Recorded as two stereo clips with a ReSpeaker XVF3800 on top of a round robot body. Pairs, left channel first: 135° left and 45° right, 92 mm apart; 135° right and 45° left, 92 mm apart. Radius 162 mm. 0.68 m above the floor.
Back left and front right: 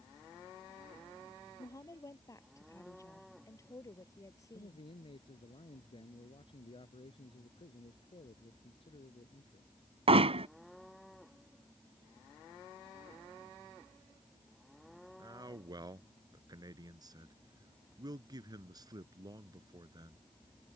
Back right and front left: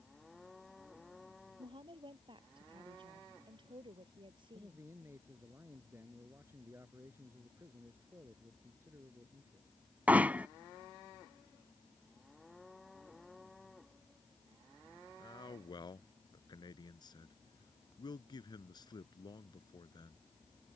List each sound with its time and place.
1.6 s a woman speaking: 80° left
4.5 s a man speaking: 110° left
10.1 s hammering: 30° right
15.2 s a man speaking: 90° right